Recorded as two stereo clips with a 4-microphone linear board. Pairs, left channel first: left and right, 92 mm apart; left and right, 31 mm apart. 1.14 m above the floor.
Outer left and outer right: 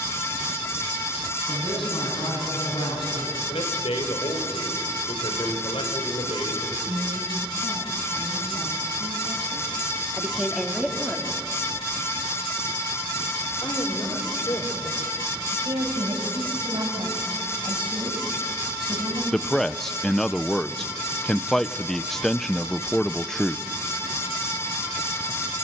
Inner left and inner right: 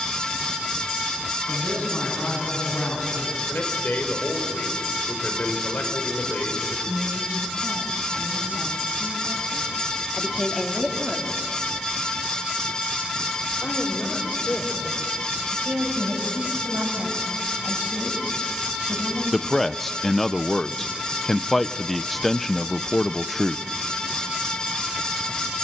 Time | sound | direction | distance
1.5 | a man speaking | 85° left | 8 m
3.5 | a man speaking | 85° left | 4 m
6.9 | a woman speaking | 70° right (ahead or behind) | 6.5 m
10.1 | a woman speaking | 5° right (ahead or behind) | 3 m
13.6 | a woman speaking | 45° left (ahead or behind) | 4 m
15.5 | a woman speaking | 60° right (ahead or behind) | 7.5 m
19.3 | a man speaking | 5° left (ahead or behind) | 0.5 m